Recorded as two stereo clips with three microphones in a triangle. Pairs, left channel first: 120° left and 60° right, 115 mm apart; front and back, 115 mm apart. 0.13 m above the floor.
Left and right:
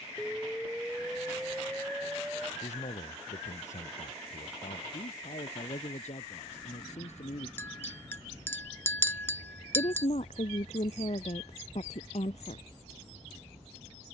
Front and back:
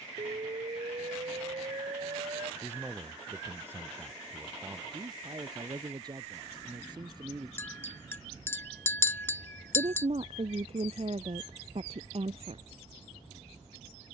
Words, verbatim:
His mother flipping the tank back to a fire. These tires are regular Jaguars, and it seems to me we... It is not for you to interrogate, but to answer.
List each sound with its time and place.
0.2 s an explosion: 145° right
2.6 s a man speaking: 110° left
4.9 s a man speaking: 130° left
7.6 s a clink: 60° left
9.8 s a woman speaking: 145° left